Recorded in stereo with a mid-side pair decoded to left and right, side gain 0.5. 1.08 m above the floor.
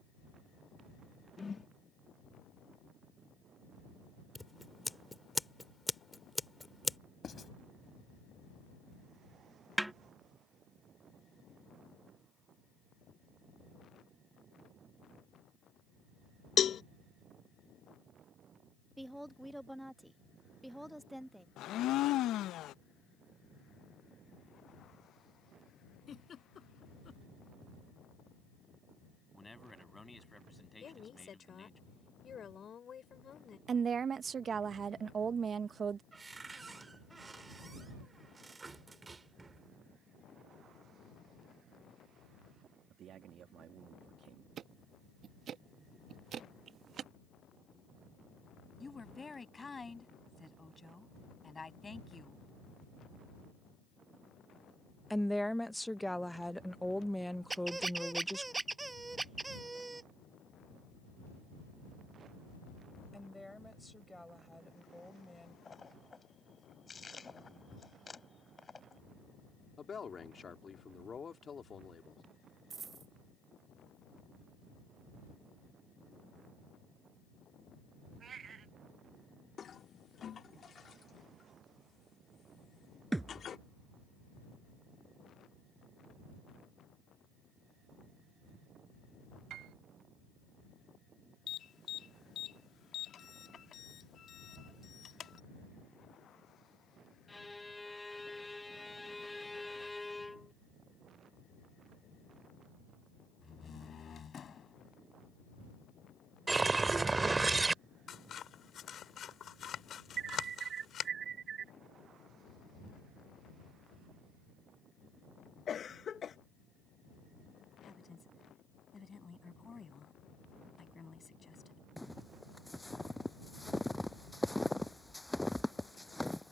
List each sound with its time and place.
1.4 s a whoosh: 25° left
4.3 s scissors: 10° left
7.2 s writing: 35° left
9.8 s a snare drum: 10° right
16.6 s a cowbell: 45° left
19.0 s a woman speaking: 10° right
21.6 s a blender: 65° left
26.1 s a giggle: 45° left
29.3 s a man speaking: 10° left
30.8 s a woman speaking: 40° left
33.7 s a woman speaking: 45° right
36.1 s a cupboard door: 30° right
42.9 s a man speaking: 65° right
44.6 s ticking: 60° right
48.8 s a woman speaking: 20° left
55.1 s a woman speaking: straight ahead
57.5 s a squeak: 20° right
63.1 s a woman speaking: 5° left
65.7 s a splash: 25° left
69.8 s a man speaking: 35° left
72.7 s a dropped coin: 40° right
78.2 s a cat meowing: 45° right
79.6 s a toilet flushing: 45° left
83.1 s a thud: 15° right
89.5 s a piano: 70° right
91.5 s an alarm: 50° left
97.3 s a violin: 10° left
103.4 s a door slam: 40° left
106.5 s a whoosh: 25° right
108.1 s scissors: 50° left
110.2 s an alarm: 50° right
115.7 s a cough: 45° left
117.8 s a woman speaking: 30° left
122.0 s footsteps: 5° left